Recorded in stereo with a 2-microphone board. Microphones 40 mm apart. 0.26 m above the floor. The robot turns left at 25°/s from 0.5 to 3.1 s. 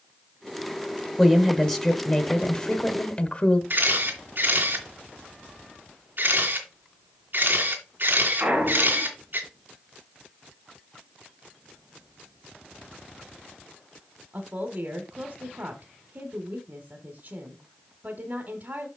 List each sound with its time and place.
1.2 s a woman speaking: 170° left, 1.2 m; by 3.6 s 120° left, 1.2 m
3.7 s a camera shutter: 60° right (ahead or behind), 2.5 m
8.4 s a clunk: 40° right (ahead or behind), 3 m
14.3 s a woman speaking: 50° right (ahead or behind), 1.5 m